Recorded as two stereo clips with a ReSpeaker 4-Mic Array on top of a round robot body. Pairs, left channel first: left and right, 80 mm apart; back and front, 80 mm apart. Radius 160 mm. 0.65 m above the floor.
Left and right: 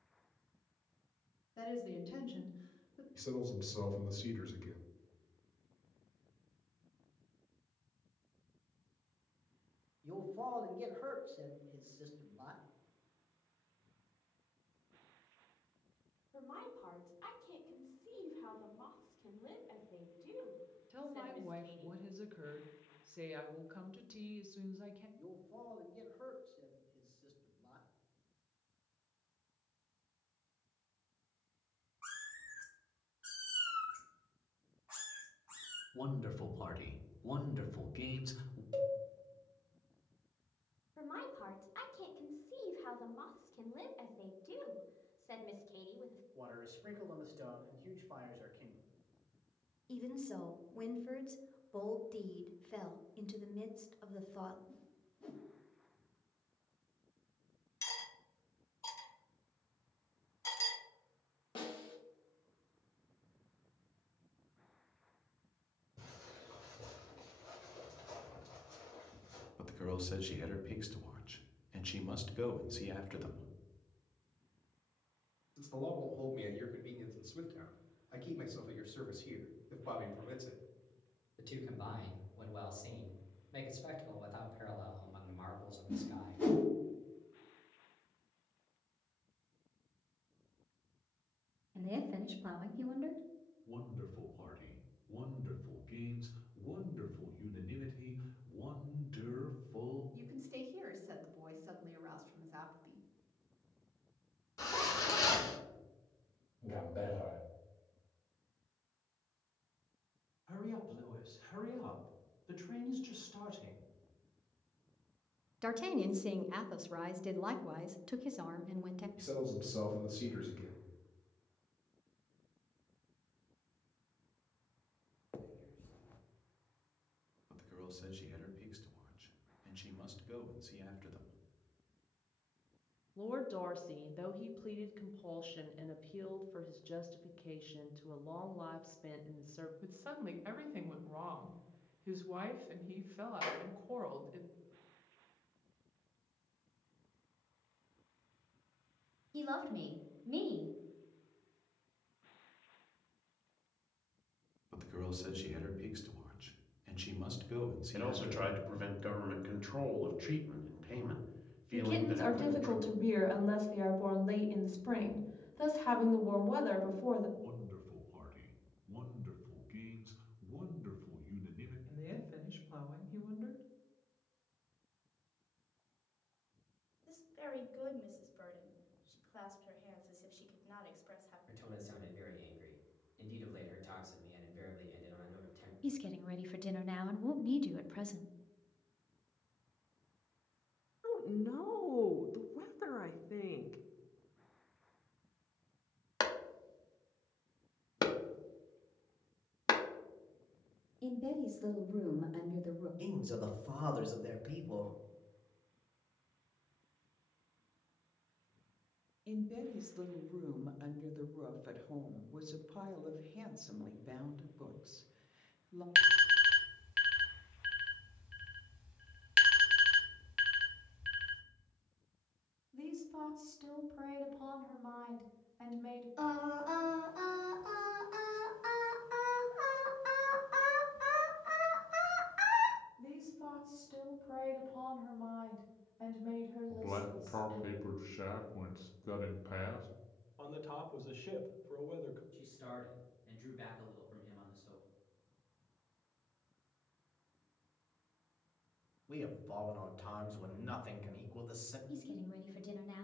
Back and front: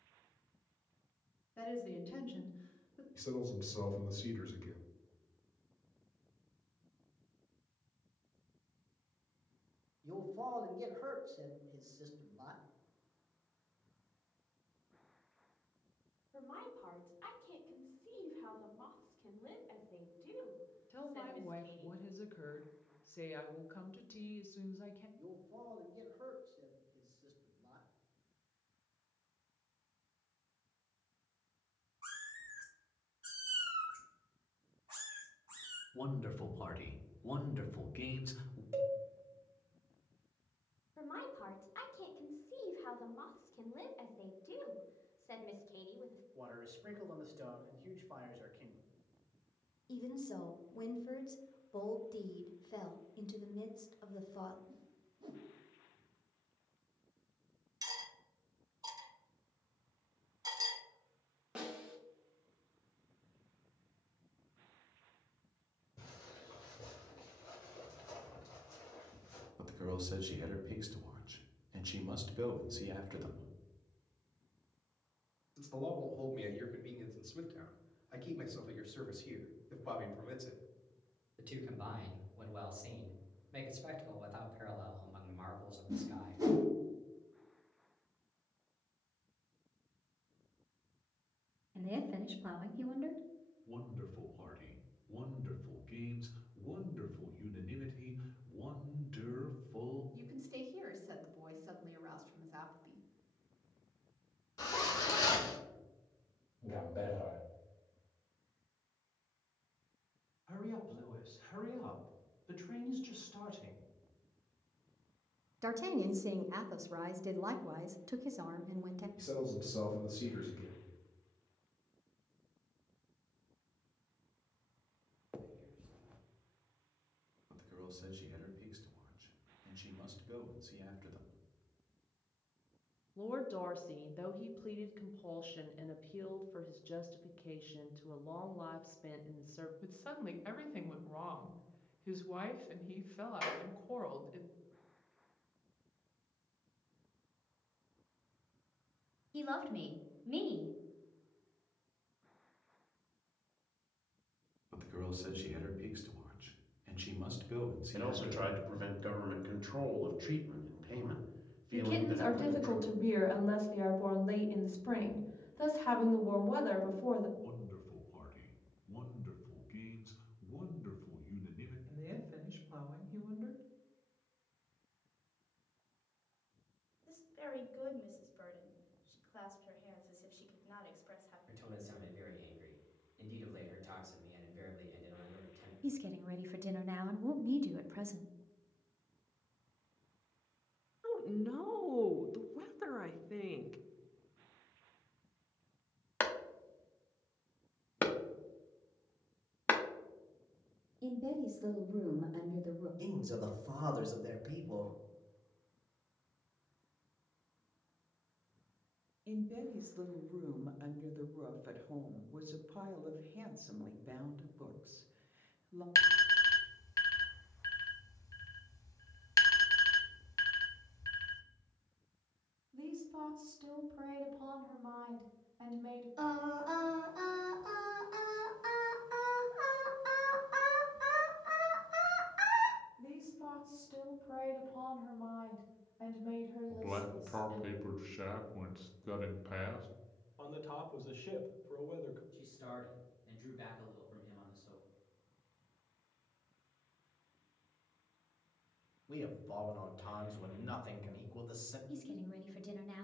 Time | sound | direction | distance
1.6 | a woman speaking | 110° left | 1.3 m
3.1 | a man speaking | 130° left | 1.8 m
10.0 | a man speaking | 30° right | 1.1 m
16.3 | a woman speaking | 120° left | 1.8 m
20.9 | a woman speaking | 150° right | 0.7 m
25.2 | a man speaking | 10° left | 1.7 m
32.0 | a cat meowing | 20° right | 0.7 m
35.9 | a man speaking | 120° left | 0.9 m
38.7 | a cowbell | 55° right | 0.5 m
41.0 | a woman speaking | 135° left | 1.0 m
46.3 | a man speaking | 45° right | 1.5 m
49.9 | a woman speaking | 165° left | 0.8 m
54.7 | a whoosh | 10° left | 0.7 m
57.8 | cutlery clinking | 35° left | 0.7 m
61.5 | a snare drum | 80° left | 1.0 m
66.0 | footsteps | 130° right | 0.6 m
69.6 | a man speaking | 10° left | 1.0 m
75.6 | a man speaking | 95° left | 1.9 m
81.4 | a man speaking | 70° left | 1.6 m
85.9 | a whoosh | 25° left | 1.6 m
91.8 | a woman speaking | 55° right | 0.7 m
93.7 | a man speaking | 100° left | 1.8 m
100.1 | a woman speaking | 40° right | 1.1 m
104.6 | a zipper | 135° left | 1.1 m
106.6 | a man speaking | 135° left | 2 m
110.5 | a woman speaking | 110° left | 2 m
115.6 | a woman speaking | 15° right | 0.6 m
119.2 | a man speaking | 155° left | 1.2 m
125.3 | a finger snap | 55° left | 0.7 m
127.5 | a man speaking | 10° right | 1.2 m
133.2 | a woman speaking | 145° left | 0.6 m
139.8 | a woman speaking | 125° right | 0.9 m
143.4 | a clap | 95° left | 1.4 m
149.3 | a woman speaking | 65° right | 1.3 m
154.7 | a man speaking | 20° right | 1.2 m
157.9 | a man speaking | 15° right | 1.2 m
161.7 | a woman speaking | 135° left | 1.6 m
167.4 | a man speaking | 145° right | 0.9 m
171.9 | a woman speaking | 40° left | 1.3 m
177.1 | a woman speaking | 130° left | 1.5 m
181.5 | a man speaking | 40° left | 1.8 m
185.8 | a woman speaking | 20° left | 0.6 m
191.0 | a woman speaking | 85° left | 0.6 m
196.2 | a clap | 115° left | 0.7 m
201.0 | a woman speaking | 10° left | 1.5 m
203.0 | a man speaking | 20° right | 1.4 m
209.3 | a woman speaking | 30° right | 0.8 m
215.9 | an alarm | 165° right | 0.9 m
222.7 | a woman speaking | 5° left | 2 m
226.2 | singing | 10° right | 1.9 m
233.0 | a woman speaking | 125° left | 2 m
236.7 | a man speaking | 90° left | 0.6 m
240.4 | a man speaking | 135° left | 1.2 m
242.3 | a man speaking | 150° left | 1.8 m
249.1 | a man speaking | 150° left | 1.7 m
251.9 | a woman speaking | 95° left | 1.3 m